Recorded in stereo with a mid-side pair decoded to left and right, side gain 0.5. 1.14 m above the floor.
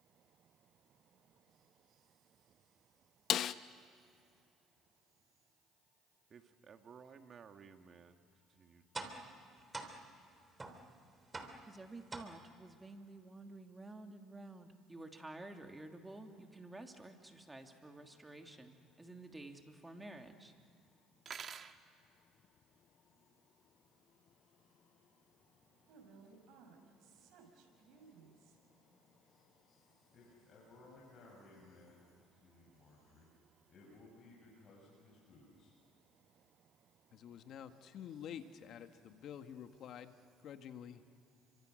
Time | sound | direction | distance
3.3 | a snare drum | 60° left | 0.7 m
6.3 | a man speaking | 40° right | 2.0 m
8.9 | tapping | 20° right | 3.5 m
11.7 | a woman speaking | 20° right | 2 m
14.9 | a woman speaking | 15° right | 3 m
21.2 | cutlery clinking | 45° right | 1.2 m
25.9 | a woman speaking | 65° right | 6 m
30.1 | a man speaking | 45° left | 8 m
37.1 | a man speaking | 60° left | 1.7 m